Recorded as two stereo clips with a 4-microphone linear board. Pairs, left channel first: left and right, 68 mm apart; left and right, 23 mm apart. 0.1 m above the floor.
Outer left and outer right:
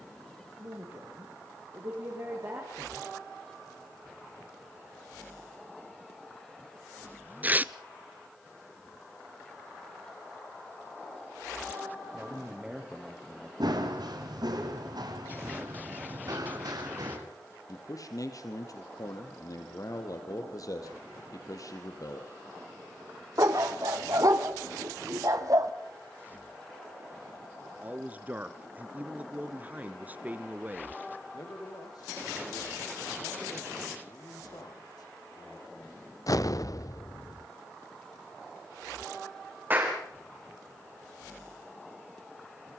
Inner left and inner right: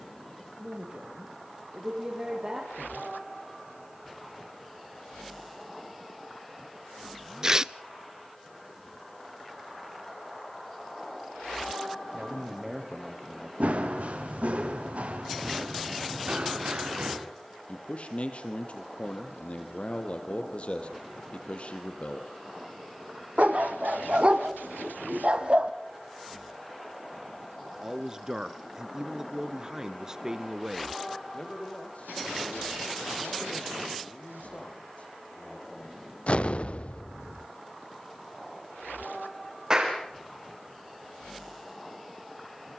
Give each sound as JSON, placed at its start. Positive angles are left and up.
{"t": 0.6, "sound": "a woman speaking", "side_deg": -50, "distance_m": 6.5}
{"t": 7.4, "sound": "tearing paper", "side_deg": -25, "distance_m": 0.5}
{"t": 12.1, "sound": "a man speaking", "side_deg": -5, "distance_m": 5.5}
{"t": 13.6, "sound": "running footsteps", "side_deg": -90, "distance_m": 4.0}
{"t": 17.7, "sound": "a man speaking", "side_deg": 60, "distance_m": 3.5}
{"t": 23.4, "sound": "a dog barking", "side_deg": -55, "distance_m": 1.8}
{"t": 27.8, "sound": "a man speaking", "side_deg": -25, "distance_m": 1.1}
{"t": 31.3, "sound": "a man speaking", "side_deg": 75, "distance_m": 5.5}
{"t": 36.3, "sound": "an explosion", "side_deg": 60, "distance_m": 0.6}
{"t": 39.7, "sound": "a clap", "side_deg": -30, "distance_m": 6.0}